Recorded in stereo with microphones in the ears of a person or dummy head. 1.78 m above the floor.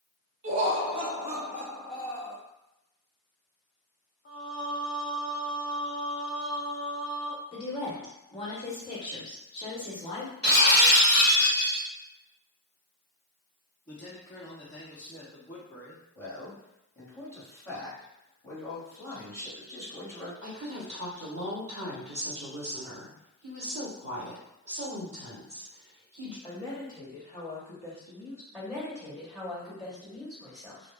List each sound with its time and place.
0.4 s laughter: 35° right (ahead or behind), 1.1 m; by 2.4 s 30° left (ahead or behind), 0.8 m
4.2 s singing: 50° left (ahead or behind), 0.8 m
7.5 s a woman speaking: 30° left (ahead or behind), 1.1 m
10.4 s breaking glass: 20° left (ahead or behind), 1.3 m
13.9 s a man speaking: 20° left (ahead or behind), 0.9 m
16.1 s a man speaking: 15° left (ahead or behind), 1.3 m
20.4 s a woman speaking: 35° right (ahead or behind), 1.2 m
26.4 s a woman speaking: 20° left (ahead or behind), 1.2 m
28.5 s a woman speaking: 5° left (ahead or behind), 1.5 m